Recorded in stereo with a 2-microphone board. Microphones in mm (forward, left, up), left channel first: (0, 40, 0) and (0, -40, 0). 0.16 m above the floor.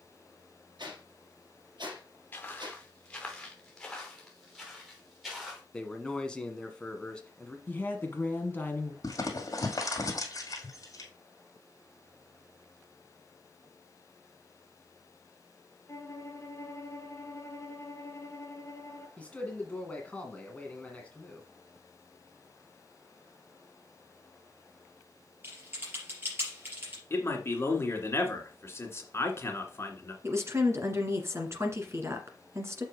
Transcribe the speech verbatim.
They were noisy in their fervors, and he had the grand dining room. He stood in the doorway calmly, awaiting my next move. It might be lonelier than ever, for since I cannot find enough... It was trimmed underneath some twenty feet up, and stood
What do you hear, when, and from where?
0.8 s a whoosh: 75° right (ahead or behind), 2.5 m
2.3 s footsteps: 20° left (ahead or behind), 2 m; by 5.6 s 5° right (ahead or behind), 4.5 m
5.7 s a man speaking: 10° left (ahead or behind), 1.3 m
7.7 s a woman speaking: 25° left (ahead or behind), 1.2 m
9.0 s crumpling: 50° left (ahead or behind), 1.7 m
15.9 s a violin: 35° left (ahead or behind), 2 m
19.2 s a man speaking: 15° left (ahead or behind), 1.5 m
25.4 s typing on a keyboard: 25° right (ahead or behind), 4 m
27.1 s a man speaking: 35° left (ahead or behind), 1.9 m
30.2 s a woman speaking: 35° right (ahead or behind), 1.6 m